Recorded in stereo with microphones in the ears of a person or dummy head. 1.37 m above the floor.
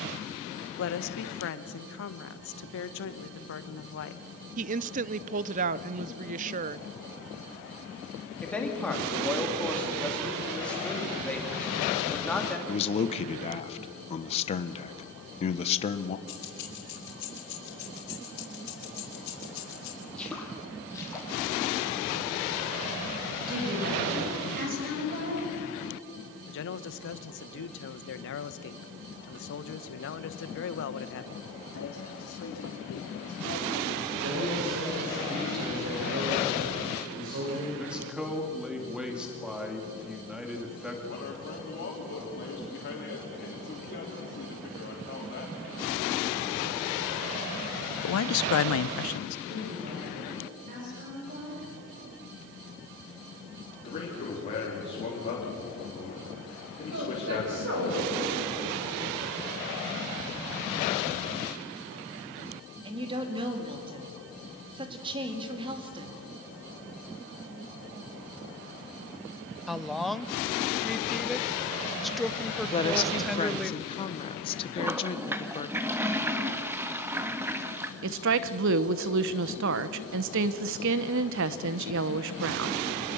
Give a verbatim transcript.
Let us be friends and comrades to bear jointly the burden of life. He instantly pulled it out and was reassured. If any part of the Royal Force Resolute was swimming vapor, it was not that it was located aft, on the stern deck, near the stern wall. The generals discussed and subdued tones their narrow escape, and the soldiers who now understood very well what had happened. Mexico laid waste by the united effect. Why describe my impressions? The ranger was wearing a swung button. Then he switched out his And you don't know, Milton. Such a change from Helston. How long? He repeated, stroking her Let curls us be tenderly. Friends and comrades to bear jointly the burden. It strikes blue with solution of starch and stains the skin and intestines yellowish brown.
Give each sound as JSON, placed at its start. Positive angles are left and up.
{"t": 0.8, "sound": "a woman speaking", "side_deg": 65, "distance_m": 1.2}
{"t": 4.6, "sound": "a woman speaking", "side_deg": -40, "distance_m": 0.6}
{"t": 8.4, "sound": "a man speaking", "side_deg": 5, "distance_m": 2.5}
{"t": 12.7, "sound": "a man speaking", "side_deg": 30, "distance_m": 1.0}
{"t": 16.3, "sound": "keys jangling", "side_deg": 60, "distance_m": 4.5}
{"t": 20.0, "sound": "footsteps", "side_deg": 0, "distance_m": 3.0}
{"t": 23.5, "sound": "a woman speaking", "side_deg": -50, "distance_m": 7.5}
{"t": 26.5, "sound": "a man speaking", "side_deg": 65, "distance_m": 1.1}
{"t": 31.7, "sound": "a man speaking", "side_deg": 85, "distance_m": 2.5}
{"t": 34.1, "sound": "a man speaking", "side_deg": -70, "distance_m": 5.5}
{"t": 37.8, "sound": "a man speaking", "side_deg": -5, "distance_m": 2.5}
{"t": 41.1, "sound": "a man speaking", "side_deg": 55, "distance_m": 4.0}
{"t": 48.0, "sound": "a man speaking", "side_deg": 80, "distance_m": 0.6}
{"t": 49.5, "sound": "a woman speaking", "side_deg": -45, "distance_m": 5.0}
{"t": 53.9, "sound": "a man speaking", "side_deg": 25, "distance_m": 3.5}
{"t": 56.9, "sound": "a woman speaking", "side_deg": -60, "distance_m": 8.0}
{"t": 62.9, "sound": "a woman speaking", "side_deg": -25, "distance_m": 2.5}
{"t": 69.7, "sound": "a woman speaking", "side_deg": 0, "distance_m": 0.5}
{"t": 72.7, "sound": "a woman speaking", "side_deg": 30, "distance_m": 1.1}
{"t": 74.8, "sound": "a toilet flushing", "side_deg": -15, "distance_m": 1.1}
{"t": 78.0, "sound": "a woman speaking", "side_deg": -65, "distance_m": 0.9}